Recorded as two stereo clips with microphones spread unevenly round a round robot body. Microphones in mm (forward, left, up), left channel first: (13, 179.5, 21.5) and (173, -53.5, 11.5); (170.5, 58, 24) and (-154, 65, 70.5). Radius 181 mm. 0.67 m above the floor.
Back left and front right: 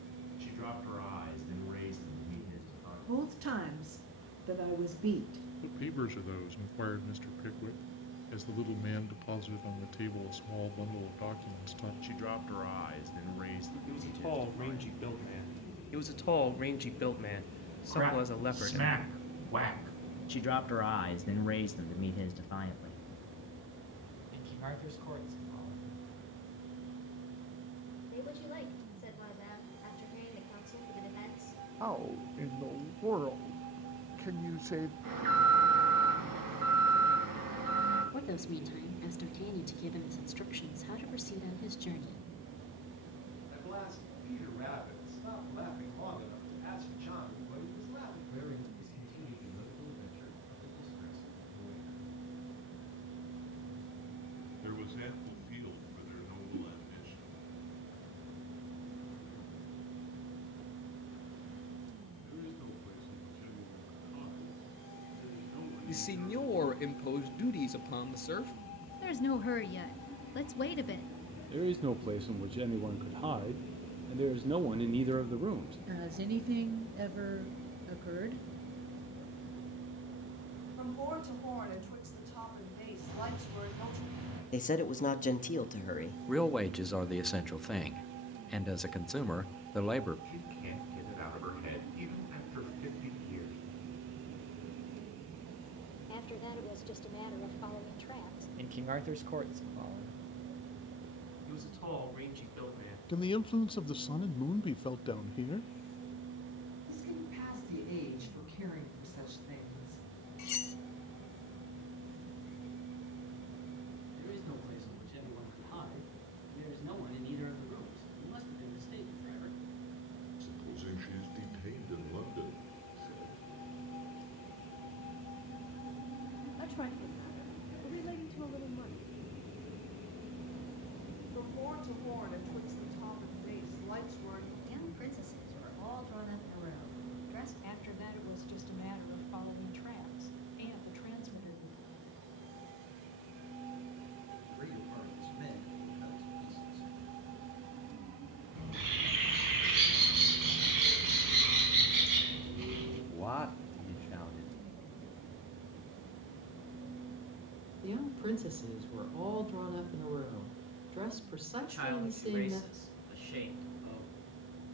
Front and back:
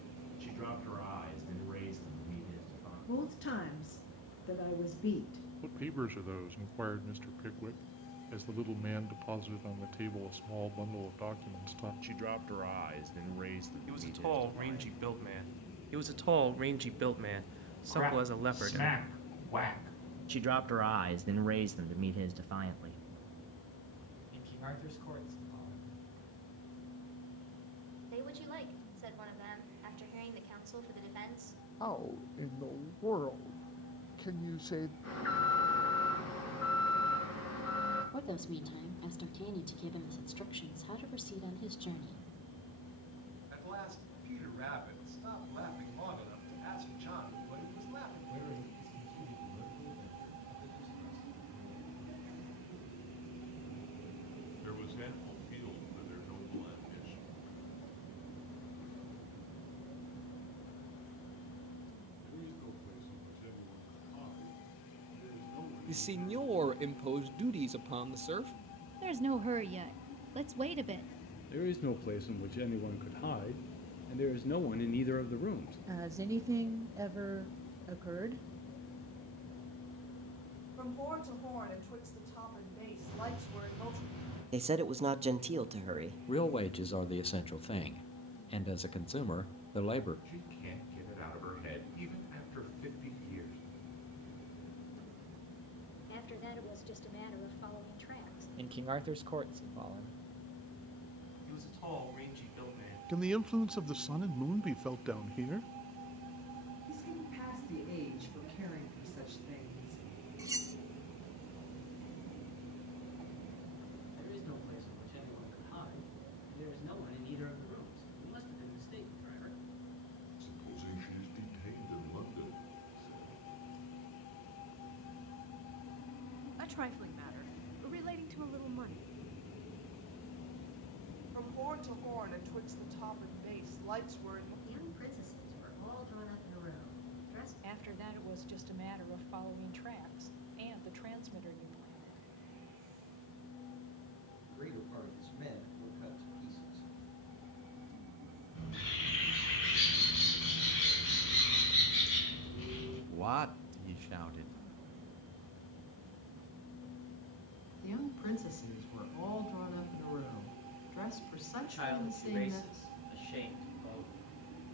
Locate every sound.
0.4 s a man speaking: 90° right, 6 m
3.1 s a woman speaking: 40° right, 1.6 m
5.6 s a man speaking: 90° left, 1.3 m
12.0 s a man speaking: 120° left, 1.0 m
13.9 s a man speaking: 170° right, 1.4 m
15.9 s a man speaking: 145° left, 0.8 m
17.9 s a man speaking: 15° right, 6 m
20.3 s a man speaking: 145° left, 0.9 m
24.3 s a man speaking: 45° right, 5 m
28.1 s a woman speaking: 165° right, 3 m
31.8 s a man speaking: straight ahead, 0.5 m
35.0 s an alarm: 55° right, 9.5 m
38.1 s a woman speaking: 70° left, 2.5 m
43.5 s a man speaking: 125° right, 5 m
48.3 s a man speaking: 105° right, 4.5 m
54.6 s a man speaking: straight ahead, 5 m
56.5 s a whoosh: 50° right, 7.5 m
62.2 s a man speaking: 25° right, 7.5 m
65.9 s a man speaking: 110° left, 0.6 m
69.0 s a woman speaking: 105° left, 0.7 m
71.5 s a man speaking: straight ahead, 0.8 m
75.9 s a woman speaking: 95° right, 1.0 m
80.8 s a woman speaking: 80° right, 4.5 m
83.0 s an explosion: 80° right, 8 m
84.5 s a man speaking: 110° left, 1.0 m
86.3 s a man speaking: 35° left, 1.1 m
90.2 s a man speaking: 40° right, 7 m
96.1 s a woman speaking: 50° left, 2.5 m
98.6 s a man speaking: 105° right, 0.7 m
101.5 s a man speaking: 25° right, 7 m
103.1 s a man speaking: 75° left, 0.5 m
106.9 s a woman speaking: 95° right, 8.5 m
110.4 s cutlery clinking: 95° left, 1.1 m
114.2 s a man speaking: 55° right, 6.5 m
120.4 s a man speaking: 20° right, 2.5 m
126.6 s a woman speaking: 165° right, 1.0 m
131.3 s a woman speaking: 175° right, 2.5 m
134.7 s a woman speaking: 55° right, 4 m
137.6 s a woman speaking: 165° left, 2.0 m
144.4 s a man speaking: 80° right, 7.5 m
148.6 s a bird: 60° right, 5 m
153.1 s a man speaking: 150° right, 0.7 m
157.8 s a woman speaking: 15° left, 2.5 m
161.6 s a man speaking: 35° right, 8.5 m